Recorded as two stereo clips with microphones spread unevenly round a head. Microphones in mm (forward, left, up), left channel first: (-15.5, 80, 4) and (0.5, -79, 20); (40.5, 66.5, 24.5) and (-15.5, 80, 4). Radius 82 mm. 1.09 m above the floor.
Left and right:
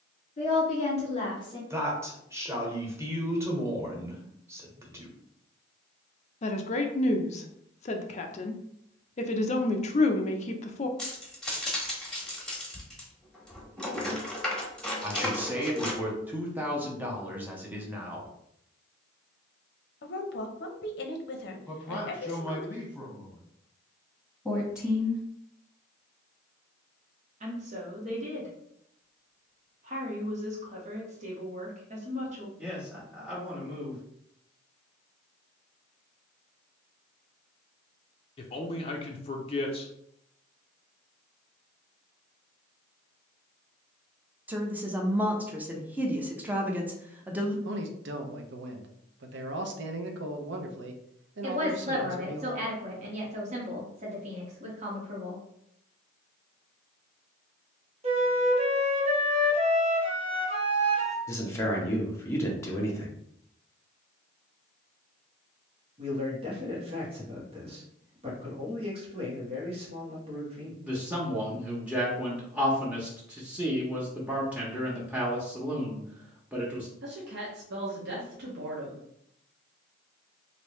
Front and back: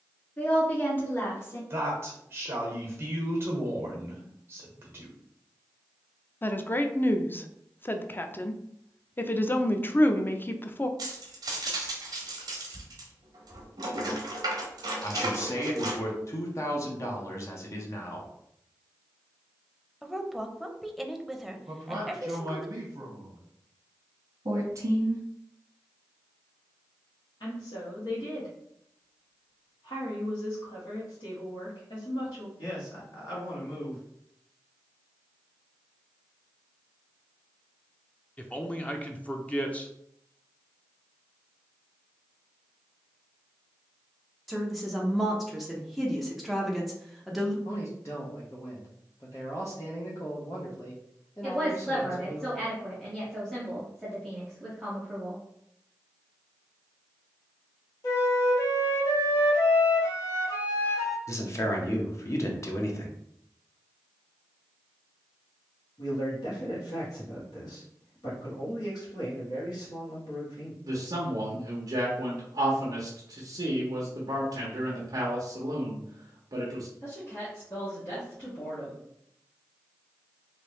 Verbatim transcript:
We all began to laugh, saying, "That shall ye feel to morn," said the Duke. "That is great news," said the captain. "If it is only true we may keep the fort." "I should say it was worth two thousand dollars as it is now." A roebuck won't be in it with her. But perhaps Joe single... might leave for a moment. Fourteen. And so they did. Harry was as clever at stable work as much. Yes, I, I want to move. If only I can forget. Sir, this is a monstrous and hideous extravagance. A del- Ponies don't like the wind, but they are all standing the cold wonderfully. And it was clever of it, so adequate and yet so simple, said the Phoenix with calm approval. This isn't fair on you, for you didn't do anything. We learned definite facts about this, but could only explain a very small number of dreams. The someone whom Jack went oftenest to see was the bartender in the Palace Saloon, but it was... Such a cat spells death to boredom.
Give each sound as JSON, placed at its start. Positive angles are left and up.
{"t": 0.4, "sound": "a woman speaking", "azimuth_deg": 55, "distance_m": 1.6}
{"t": 1.7, "sound": "a woman speaking", "azimuth_deg": -160, "distance_m": 1.0}
{"t": 6.4, "sound": "a woman speaking", "azimuth_deg": 45, "distance_m": 0.5}
{"t": 11.0, "sound": "keys jangling", "azimuth_deg": -175, "distance_m": 0.9}
{"t": 15.0, "sound": "a man speaking", "azimuth_deg": -5, "distance_m": 0.8}
{"t": 20.0, "sound": "a woman speaking", "azimuth_deg": 80, "distance_m": 0.7}
{"t": 21.7, "sound": "a man speaking", "azimuth_deg": -170, "distance_m": 1.2}
{"t": 24.4, "sound": "a woman speaking", "azimuth_deg": -170, "distance_m": 1.2}
{"t": 27.4, "sound": "a woman speaking", "azimuth_deg": -35, "distance_m": 1.3}
{"t": 32.6, "sound": "a man speaking", "azimuth_deg": 0, "distance_m": 1.8}
{"t": 38.4, "sound": "a man speaking", "azimuth_deg": 65, "distance_m": 0.5}
{"t": 44.5, "sound": "a woman speaking", "azimuth_deg": -160, "distance_m": 0.6}
{"t": 47.6, "sound": "a man speaking", "azimuth_deg": -80, "distance_m": 0.6}
{"t": 51.4, "sound": "a woman speaking", "azimuth_deg": -115, "distance_m": 1.0}
{"t": 58.0, "sound": "a flute", "azimuth_deg": -40, "distance_m": 0.8}
{"t": 61.3, "sound": "a man speaking", "azimuth_deg": 20, "distance_m": 0.9}
{"t": 66.0, "sound": "a man speaking", "azimuth_deg": -30, "distance_m": 1.3}
{"t": 70.8, "sound": "a man speaking", "azimuth_deg": -165, "distance_m": 0.7}
{"t": 77.0, "sound": "a woman speaking", "azimuth_deg": -90, "distance_m": 1.1}